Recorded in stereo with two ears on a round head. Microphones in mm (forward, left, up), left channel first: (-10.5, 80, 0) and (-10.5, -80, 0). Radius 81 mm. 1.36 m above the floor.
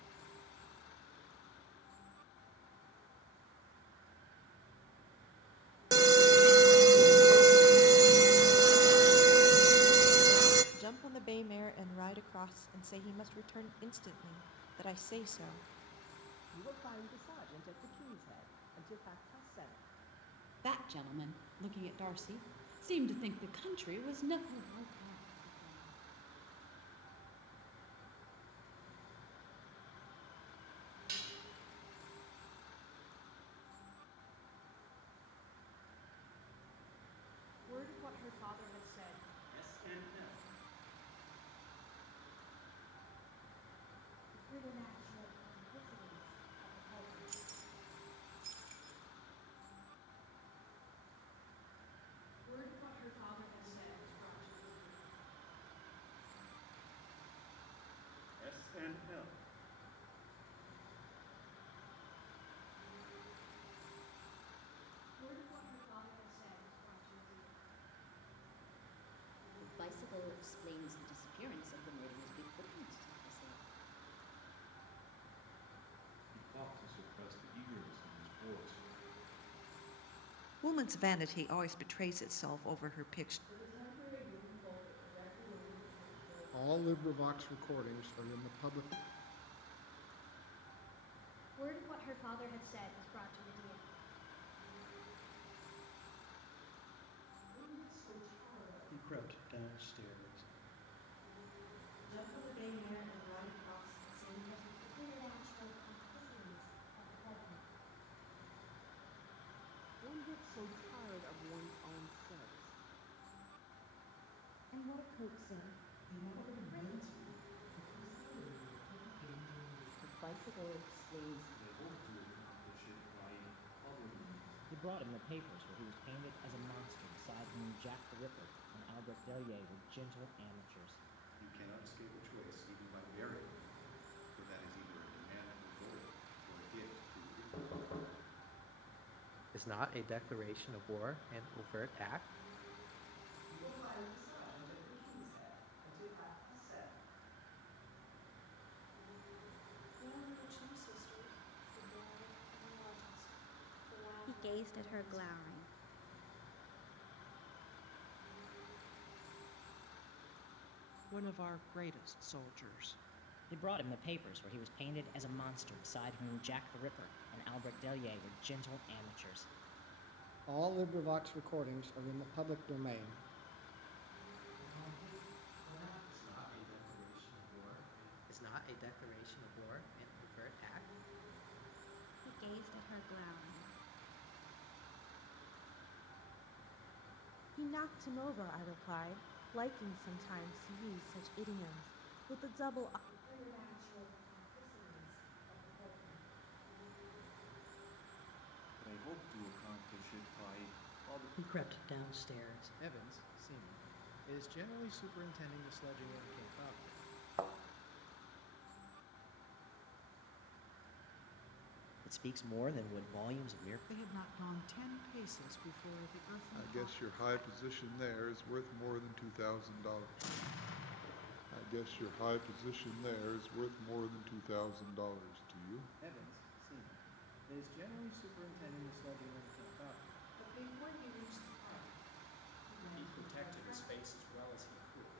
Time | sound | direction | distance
5.9 | an alarm | 20° right (ahead or behind) | 0.6 m
10.7 | a woman speaking | 25° left (ahead or behind) | 0.7 m
16.5 | a man speaking | 25° left (ahead or behind) | 1.0 m
20.6 | a woman speaking | 30° right (ahead or behind) | 1.0 m
24.5 | a woman speaking | 75° right (ahead or behind) | 1.6 m
31.1 | dishes clattering | 55° right (ahead or behind) | 4 m
37.7 | a woman speaking | 10° right (ahead or behind) | 3 m
39.5 | a man speaking | 85° right | 3.5 m
44.3 | a woman speaking | 10° left (ahead or behind) | 3 m
47.3 | keys jangling | 80° right | 2 m
52.5 | a woman speaking | 80° left | 6.5 m
58.4 | a man speaking | 10° right (ahead or behind) | 3 m
65.2 | a woman speaking | 40° left (ahead or behind) | 4 m
69.6 | a woman speaking | 40° left (ahead or behind) | 2 m
76.3 | a man speaking | 50° right (ahead or behind) | 2 m
80.6 | a woman speaking | 55° left (ahead or behind) | 0.7 m
83.5 | a woman speaking | 30° right (ahead or behind) | 6.5 m
86.5 | a man speaking | 80° left | 1.0 m
88.9 | a guitar | 40° left (ahead or behind) | 1.0 m
91.6 | a woman speaking | 10° left (ahead or behind) | 3 m
97.5 | a woman speaking | 50° right (ahead or behind) | 10 m
98.9 | a man speaking | 50° left (ahead or behind) | 2 m
102.0 | a woman speaking | 75° left (ahead or behind) | 5 m
104.8 | a woman speaking | 35° left (ahead or behind) | 8.5 m
110.0 | a woman speaking | 10° right (ahead or behind) | 1.0 m
114.7 | a woman speaking | 45° left (ahead or behind) | 1.6 m
116.1 | a woman speaking | 40° left (ahead or behind) | 10 m
120.0 | a woman speaking | 10° left (ahead or behind) | 1.5 m
121.5 | a man speaking | 50° left (ahead or behind) | 4.5 m
124.7 | a man speaking | 30° right (ahead or behind) | 0.7 m
131.4 | a man speaking | 65° right (ahead or behind) | 3.5 m
137.5 | knocking | 30° left (ahead or behind) | 5.5 m
139.5 | a man speaking | 10° right (ahead or behind) | 0.7 m
143.5 | a man speaking | 80° right | 6.5 m
150.0 | a woman speaking | 35° left (ahead or behind) | 4 m
154.3 | a woman speaking | 60° left (ahead or behind) | 0.5 m
161.1 | a woman speaking | 60° left (ahead or behind) | 0.5 m
163.5 | a man speaking | 35° left (ahead or behind) | 0.7 m
170.5 | a man speaking | 30° right (ahead or behind) | 0.8 m
174.6 | a man speaking | 75° right (ahead or behind) | 6 m
176.1 | a man speaking | 70° right (ahead or behind) | 9.5 m
178.3 | a man speaking | 70° left (ahead or behind) | 1.6 m
182.2 | a woman speaking | 85° left | 1.1 m
187.6 | a woman speaking | 20° left (ahead or behind) | 0.6 m
193.1 | a woman speaking | 20° left (ahead or behind) | 5.5 m
198.8 | a man speaking | 15° left (ahead or behind) | 1.9 m
201.4 | a man speaking | 60° left (ahead or behind) | 1.2 m
202.8 | a man speaking | 65° left (ahead or behind) | 0.8 m
207.4 | a thud | 20° right (ahead or behind) | 1.2 m
212.1 | a man speaking | 35° left (ahead or behind) | 0.7 m
213.9 | a woman speaking | 80° left | 1.0 m
216.5 | a man speaking | 60° left (ahead or behind) | 0.8 m
220.2 | an explosion | 65° left (ahead or behind) | 1.1 m
221.5 | a man speaking | 35° left (ahead or behind) | 0.9 m
226.0 | a man speaking | 15° right (ahead or behind) | 2 m
230.4 | a woman speaking | 65° left (ahead or behind) | 9 m
233.0 | a man speaking | 70° left (ahead or behind) | 3 m